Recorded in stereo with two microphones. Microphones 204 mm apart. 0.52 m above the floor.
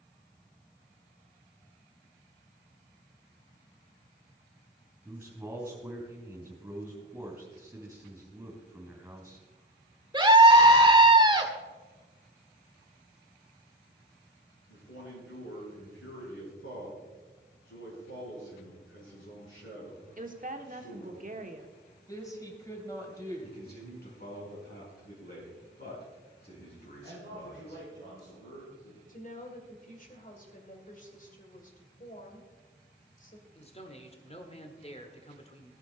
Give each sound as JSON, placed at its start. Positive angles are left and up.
{"t": 5.0, "sound": "a man speaking", "side_deg": -10, "distance_m": 3.0}
{"t": 10.1, "sound": "a scream", "side_deg": -20, "distance_m": 1.4}
{"t": 14.7, "sound": "a man speaking", "side_deg": 75, "distance_m": 6.5}
{"t": 20.2, "sound": "a woman speaking", "side_deg": -40, "distance_m": 1.2}
{"t": 22.1, "sound": "a woman speaking", "side_deg": 15, "distance_m": 2.5}
{"t": 23.4, "sound": "a man speaking", "side_deg": 50, "distance_m": 6.0}
{"t": 27.0, "sound": "a man speaking", "side_deg": 60, "distance_m": 6.5}
{"t": 29.1, "sound": "a woman speaking", "side_deg": 40, "distance_m": 2.0}
{"t": 33.5, "sound": "a man speaking", "side_deg": 30, "distance_m": 1.4}